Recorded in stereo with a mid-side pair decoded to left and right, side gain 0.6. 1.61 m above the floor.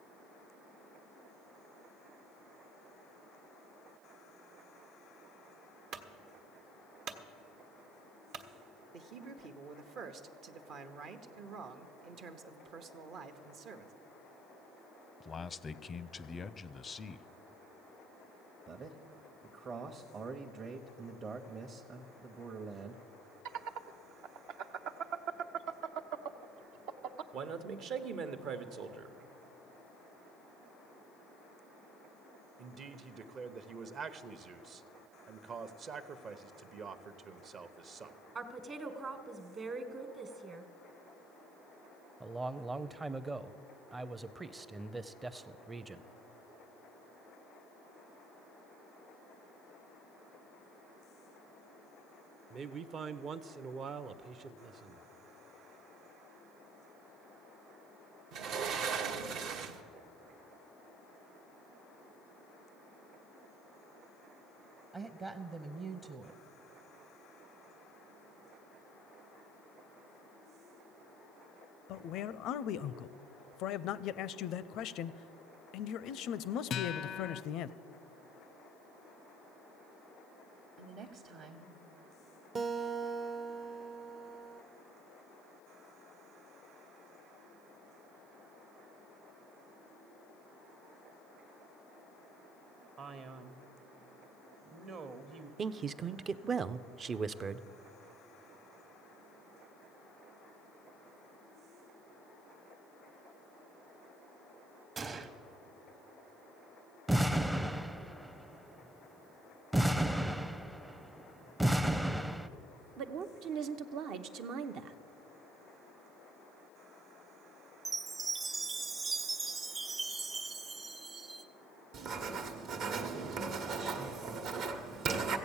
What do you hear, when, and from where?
5.9 s a clunk: 70° right, 1.3 m
8.9 s a man speaking: 60° right, 0.9 m
15.2 s a man speaking: 30° left, 0.5 m
18.7 s a man speaking: 40° right, 1.0 m
23.4 s laughter: 70° right, 0.8 m
27.3 s a man speaking: 60° right, 1.0 m
32.6 s a man speaking: 45° right, 0.9 m
38.4 s a woman speaking: 40° right, 1.4 m
42.2 s a man speaking: 20° right, 0.6 m
52.5 s a man speaking: 45° right, 0.7 m
58.3 s a sliding door: 65° right, 0.9 m
64.9 s a woman speaking: 30° right, 0.8 m
71.9 s a man speaking: 60° left, 0.5 m
76.7 s a guitar: 50° left, 0.5 m
80.8 s a woman speaking: 60° right, 1.1 m
82.5 s a guitar: 30° right, 0.6 m
93.0 s a man speaking: 50° right, 1.1 m
95.6 s a man speaking: 35° right, 0.5 m
105.0 s a gunshot: 35° right, 1.1 m
107.1 s an explosion: 10° right, 0.6 m
113.0 s a woman speaking: 65° right, 0.8 m
117.8 s a chime: 30° right, 0.6 m
121.9 s writing: 60° right, 1.2 m